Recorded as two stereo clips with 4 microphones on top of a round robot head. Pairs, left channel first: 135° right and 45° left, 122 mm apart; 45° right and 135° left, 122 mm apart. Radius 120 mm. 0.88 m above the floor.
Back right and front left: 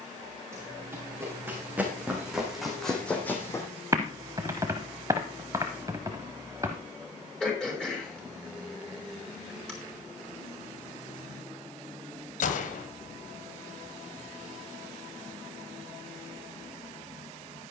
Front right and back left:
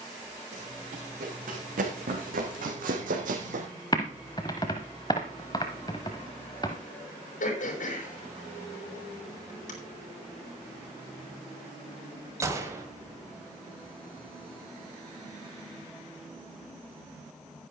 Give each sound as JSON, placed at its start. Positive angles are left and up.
{"t": 0.5, "sound": "running footsteps", "azimuth_deg": 115, "distance_m": 4.0}
{"t": 3.9, "sound": "typing on a keyboard", "azimuth_deg": -5, "distance_m": 0.7}
{"t": 7.4, "sound": "throat clearing", "azimuth_deg": -50, "distance_m": 5.0}
{"t": 12.4, "sound": "a gunshot", "azimuth_deg": -155, "distance_m": 1.7}